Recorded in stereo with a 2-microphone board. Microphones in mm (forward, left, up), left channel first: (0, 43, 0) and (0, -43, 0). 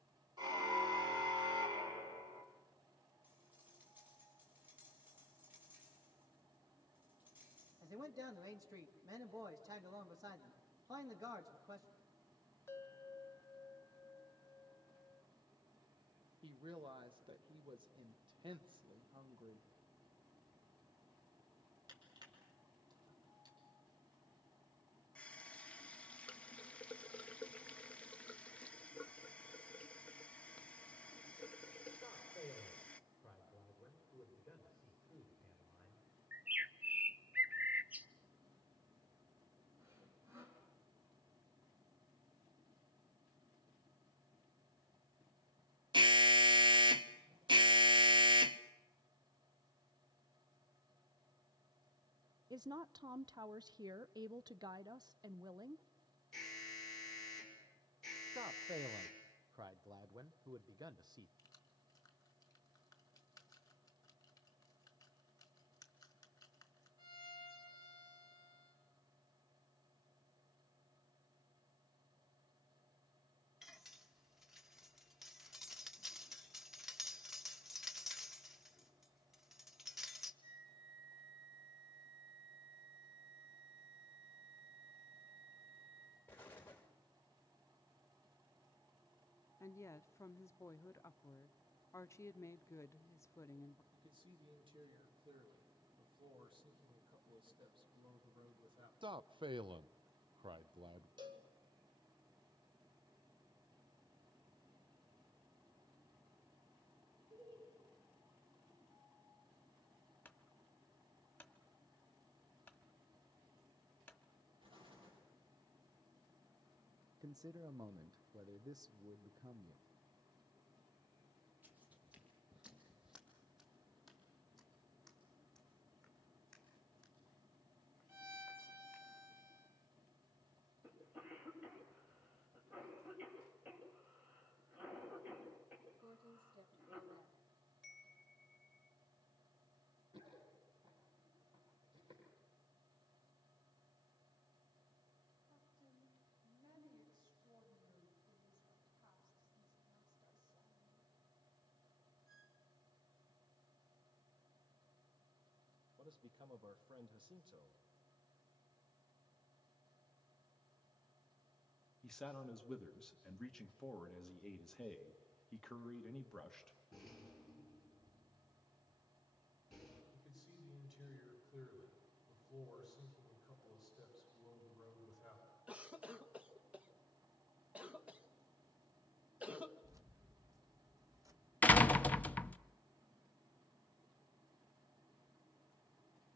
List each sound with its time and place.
0.4 s a car horn: 60° right (ahead or behind), 4.5 m; by 2.5 s 65° right (ahead or behind), 3.5 m
3.2 s cutlery clinking: 20° right (ahead or behind), 7.5 m
7.8 s a man speaking: 45° right (ahead or behind), 2.5 m
12.7 s a bell: 30° left (ahead or behind), 0.5 m
16.4 s a woman speaking: 70° right (ahead or behind), 1.5 m
21.9 s crushing: 55° right (ahead or behind), 5 m
25.1 s a running tap: 15° left (ahead or behind), 0.6 m
32.0 s a man speaking: 15° left (ahead or behind), 4 m
36.3 s a bird: 20° right (ahead or behind), 0.5 m
39.8 s sawing: 30° right (ahead or behind), 4 m
45.9 s an alarm: 65° right (ahead or behind), 0.6 m
52.5 s a woman speaking: 50° right (ahead or behind), 0.5 m
56.3 s an alarm: 5° left (ahead or behind), 5 m
58.3 s a man speaking: 50° right (ahead or behind), 0.7 m
61.4 s keys jangling: 40° left (ahead or behind), 1.5 m
67.0 s a violin: 60° right (ahead or behind), 3.5 m
73.6 s cutlery clinking: 5° right (ahead or behind), 1.3 m
80.4 s a flute: 80° right, 3.5 m
86.3 s an explosion: 20° left (ahead or behind), 2.5 m
89.6 s a woman speaking: 35° left (ahead or behind), 0.6 m
93.9 s a man speaking: 70° right (ahead or behind), 3 m
99.0 s a man speaking: 70° right (ahead or behind), 0.5 m
101.2 s a cowbell: 65° right (ahead or behind), 1.7 m
107.3 s laughter: 75° right (ahead or behind), 7 m
110.2 s a clunk: 20° left (ahead or behind), 1.4 m
114.6 s an explosion: 85° right, 8.5 m
117.2 s a man speaking: 45° right (ahead or behind), 0.8 m
121.6 s footsteps: 20° right (ahead or behind), 2.5 m; by 129.0 s 20° left (ahead or behind), 5.5 m
128.1 s a violin: 30° right (ahead or behind), 3 m
130.8 s a cough: 20° right (ahead or behind), 8.5 m
136.0 s a woman speaking: 80° right, 2.5 m
137.8 s a chime: 5° right (ahead or behind), 3 m
140.1 s running footsteps: 80° right, 9.5 m
145.5 s a woman speaking: 55° right (ahead or behind), 8 m
152.3 s a squeak: 5° left (ahead or behind), 7.5 m
156.0 s a man speaking: 70° right (ahead or behind), 1.9 m
162.0 s a man speaking: 5° left (ahead or behind), 1.6 m
166.9 s a rattle: centre (ahead or behind), 5.5 m
170.1 s a man speaking: 5° right (ahead or behind), 7 m
175.7 s a cough: 15° right (ahead or behind), 1.5 m
179.8 s keys jangling: 40° right (ahead or behind), 1.0 m
181.6 s a door slam: 20° left (ahead or behind), 0.5 m